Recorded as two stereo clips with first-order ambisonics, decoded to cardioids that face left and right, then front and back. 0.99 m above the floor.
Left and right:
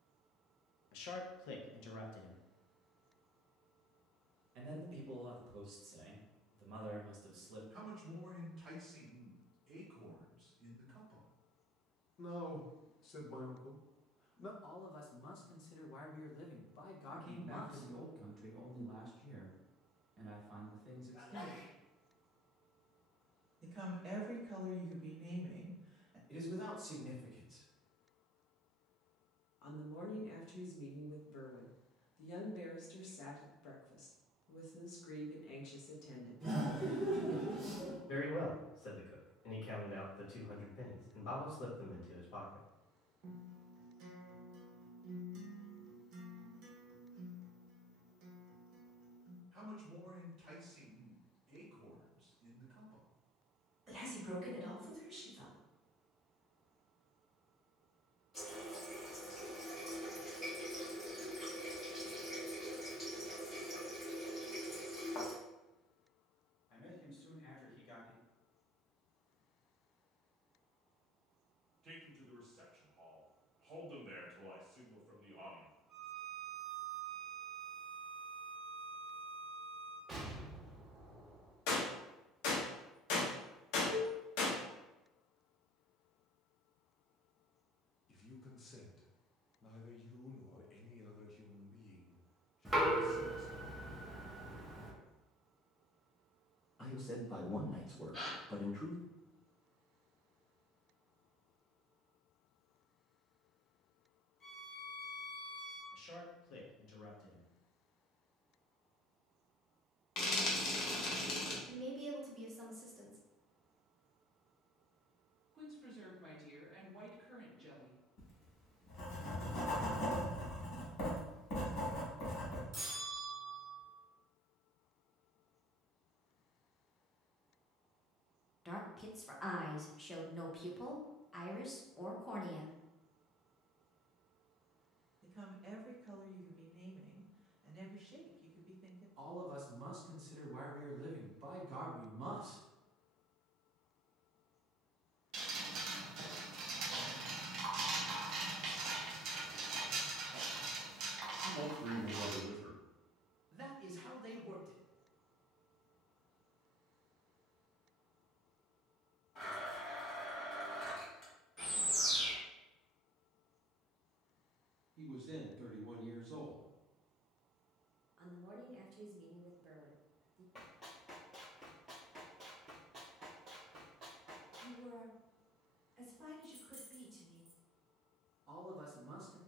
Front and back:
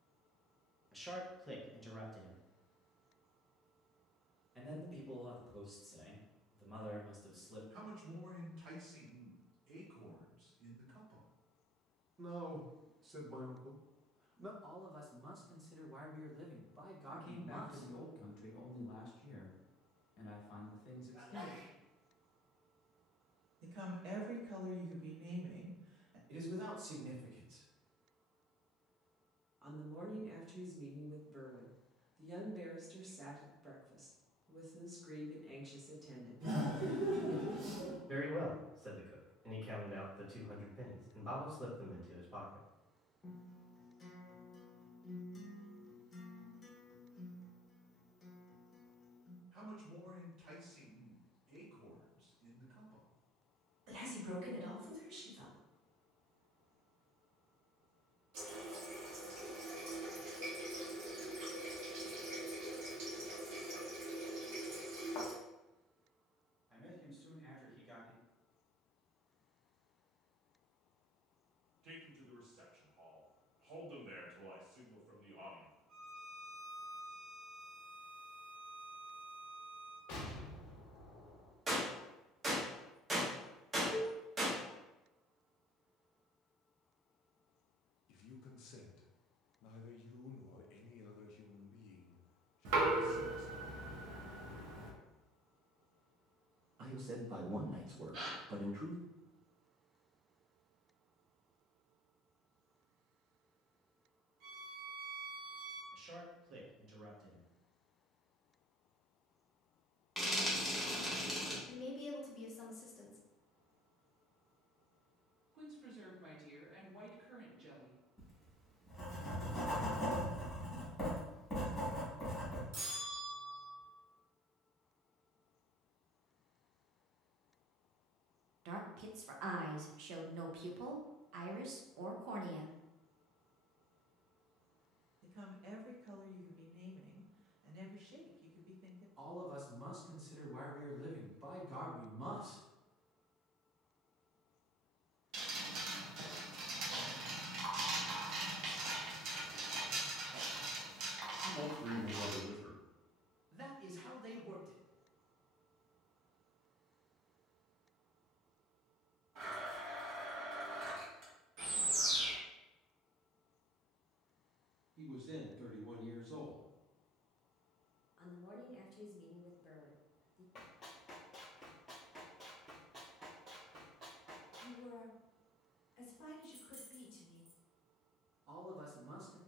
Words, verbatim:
A sharp click interrupted him. And then the people at the post say, the mother must have slipped. How much more enticing acorns in the couple? No, said my uncle. But all of us must consider why we are living. By God, I came back from the old country only last year, and I find the things extinct. They come every color you could be naming. It is without significance. On the morning after his meeting with Berwin, the young barrister sat at breakfast, with Miss Greig an anxious attendant. Very well, said the cook, and he counted out the two hundred pennies, and Baba slipped them into his pocket. How much more enticing acorns in the couple? But has he broken it off with her, she thought? I met him soon after he got in. Take them to the reception hall. Hold them there till I signal from the audience. If you consent, neither you nor any other human being shall be seen. I have said by one night's work, but in truth, a sharp click interrupted him. You may be able to be of some assistance. Quince preserve, my dear, and white currant jelly. Dark pits for eyes showed no pupil, iris, or cornea. They come every color you could be naming, and every shape you could be thinking. All of us must consider why we are living. By God, we must. That is how they worked it. He was then thirty-one years old. On the morning after his meeting with Berwin, the... You were as fine as you could be to me. All of us must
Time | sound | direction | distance
0.9 | a man speaking | 95° left | 0.6 m
4.5 | a man speaking | 100° right | 0.9 m
7.7 | a man speaking | 155° right | 1.4 m
12.2 | a man speaking | 120° left | 0.5 m
14.6 | a man speaking | 100° left | 0.6 m
17.1 | a man speaking | 30° right | 1.0 m
21.1 | a sneeze | 120° left | 1.4 m
23.6 | a woman speaking | 155° right | 1.0 m
26.3 | a man speaking | straight behind | 1.7 m
29.6 | a woman speaking | 110° left | 0.8 m
36.4 | laughter | 175° left | 0.9 m
38.1 | a man speaking | 115° left | 1.2 m
43.2 | a guitar | 70° right | 0.7 m
49.5 | a man speaking | 135° right | 1.6 m
53.9 | a woman speaking | 170° right | 1.7 m
58.3 | a running tap | 175° left | 1.4 m
65.2 | a thud | 35° left | 0.6 m
66.7 | a man speaking | 110° left | 1.4 m
71.8 | a man speaking | 155° right | 1.5 m
75.9 | a violin | 165° right | 1.7 m
80.1 | an explosion | 15° right | 0.8 m
81.7 | a gunshot | 105° left | 0.7 m
83.9 | a cowbell | 115° left | 1.0 m
88.1 | a man speaking | 25° left | 0.5 m
92.7 | knocking | 175° right | 0.5 m
96.8 | a man speaking | 165° left | 1.0 m
98.1 | a gasp | straight behind | 1.3 m
104.4 | a violin | 165° left | 1.0 m
105.9 | a man speaking | 130° left | 0.8 m
110.2 | frying | 95° left | 0.7 m
111.7 | a woman speaking | 40° right | 0.5 m
115.5 | a woman speaking | 155° right | 1.3 m
118.2 | writing | 75° left | 1.1 m
122.7 | a bell | 150° right | 1.3 m
128.7 | a woman speaking | 170° left | 0.5 m
135.2 | a woman speaking | 160° right | 0.8 m
139.2 | a man speaking | 110° right | 1.2 m
145.3 | dripping | 135° right | 0.5 m
151.4 | a man speaking | 105° right | 0.5 m
153.5 | a man speaking | 130° right | 0.7 m
159.3 | a blender | 150° left | 1.7 m
161.6 | a bird | 165° left | 1.2 m
165.0 | a man speaking | 125° right | 1.3 m
168.2 | a woman speaking | 45° right | 0.7 m
170.6 | running footsteps | 35° left | 1.1 m
174.6 | a woman speaking | 10° right | 0.9 m
176.4 | keys jangling | 135° right | 1.7 m
178.5 | a man speaking | 155° right | 1.2 m